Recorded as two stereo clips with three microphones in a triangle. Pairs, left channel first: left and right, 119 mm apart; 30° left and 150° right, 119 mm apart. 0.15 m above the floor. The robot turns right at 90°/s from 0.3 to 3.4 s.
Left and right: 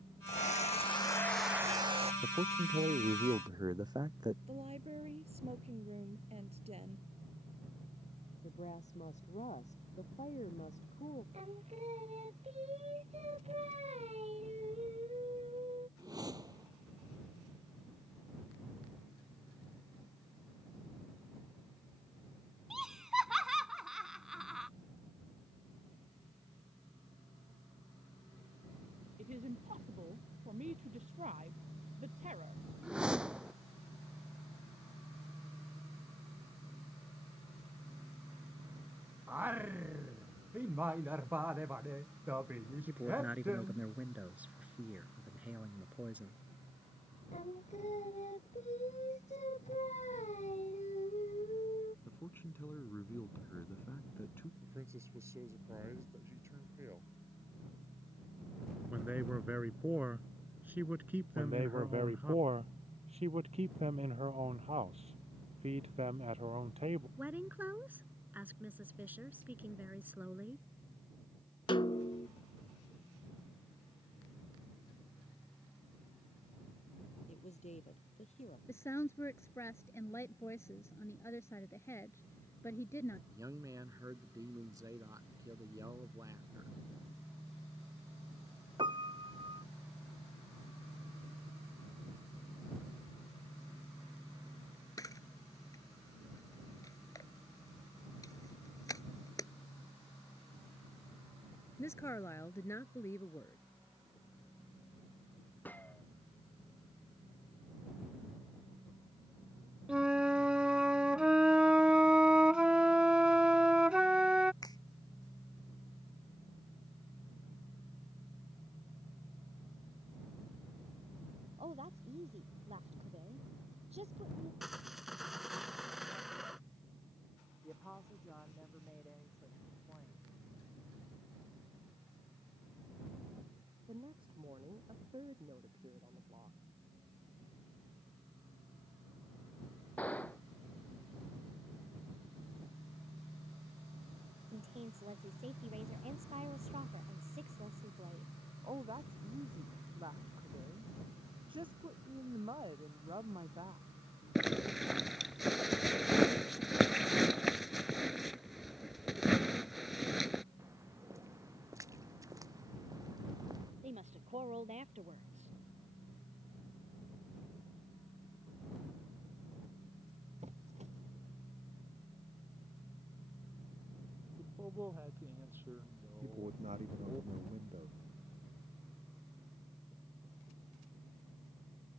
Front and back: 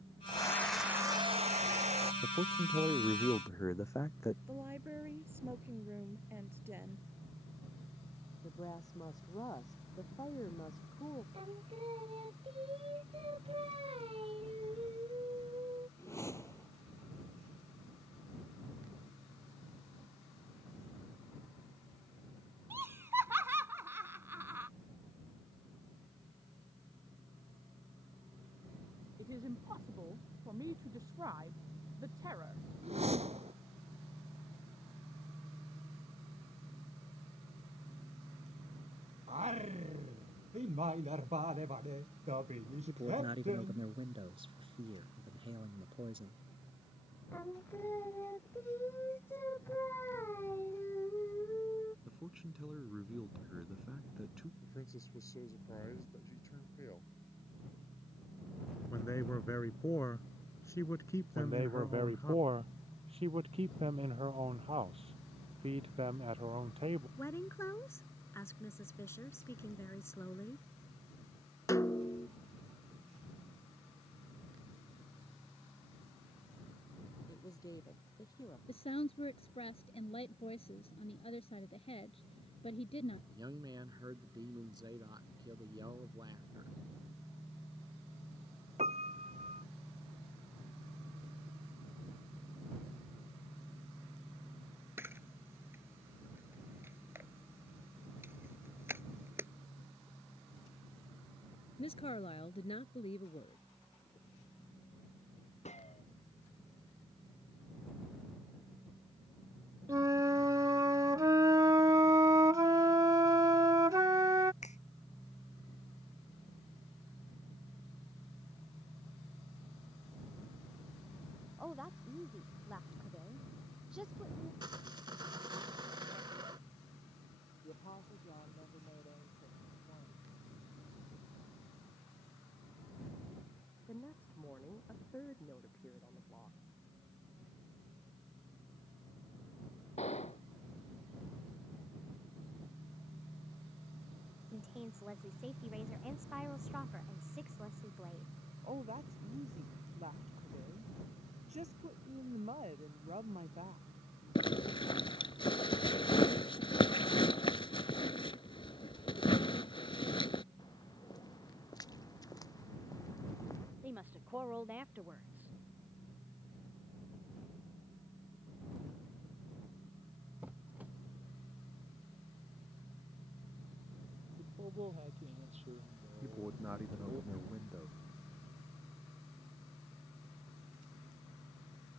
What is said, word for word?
The fortune teller revealed to her the fact that the library, smoking room, and den. The brass must rust, the fire must cool. I'm gonna be surprised. It is impossible for me to describe the terror. Arr! People would not even open their windows for fear of inhaling the poison. I'm gonna be surprised. The fortune teller revealed to her the fact that two... The princess was so surprised that she turned pale. When they were very poor, she would keep them when they in were her very own poor, house. She would keep them in her own house, feed them at her own table. Wedding clothes? Asked Missus Fisher, speaking very slowly. It was David, the hero. The sounds were expressed in light voices on the other side of the hedge, but he did not. The young man heard the demon Zadok give a yell of laughter. Miss Carlyle did not believe a word. Oh, that's easy, laughed Cadet. Just put me... The Apostle John never made any such complaint. The next morning, a third note appeared on the block. Contains Leslie safety razor and spiral stropper and six Leslie blades. Oh, that's easy, laughed Cadet. Just put me in the mud and rub my back. They must have quarreled afterwards. People had to answer no. People would not even open their window.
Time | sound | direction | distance
0.3 | a scream | 80° left | ?
2.2 | a man speaking | 140° right | ?
4.5 | a woman speaking | 80° right | ?
8.4 | a woman speaking | 90° left | ?
11.3 | singing | 115° right | ?
16.0 | a whoosh | 35° right | ?
22.7 | laughter | 165° right | ?
29.2 | a woman speaking | 90° right | ?
32.8 | a whoosh | 170° right | ?
39.3 | singing | 165° right | ?
42.9 | a man speaking | 165° right | ?
47.3 | singing | 100° left | ?
52.0 | a man speaking | 130° left | ?
54.6 | a man speaking | 25° right | ?
58.9 | a man speaking | 20° right | ?
61.4 | a man speaking | 115° right | ?
67.2 | a woman speaking | 25° right | ?
71.7 | a snare drum | 80° left | ?
77.3 | a woman speaking | 85° left | ?
78.7 | a woman speaking | 30° left | ?
83.3 | a man speaking | 130° right | ?
88.8 | a piano | 135° right | ?
95.0 | a camera shutter | 145° left | ?
101.8 | a woman speaking | 30° left | ?
105.7 | a gunshot | 15° left | ?
109.9 | a flute | 165° right | ?
114.6 | a finger snap | 35° left | ?
121.6 | a woman speaking | 65° right | ?
124.6 | sawing | 175° right | ?
127.6 | a woman speaking | 5° left | ?
133.9 | a woman speaking | 45° right | ?
140.0 | a gunshot | 15° left | ?
144.5 | a woman speaking | 65° right | ?
148.6 | a woman speaking | 135° right | ?
154.3 | a zipper | straight ahead | ?
160.6 | footsteps | 20° right | ?
163.8 | a woman speaking | 75° right | ?
170.4 | a squeak | 70° right | ?
174.4 | a man speaking | 160° right | ?
176.2 | a man speaking | 75° right | ?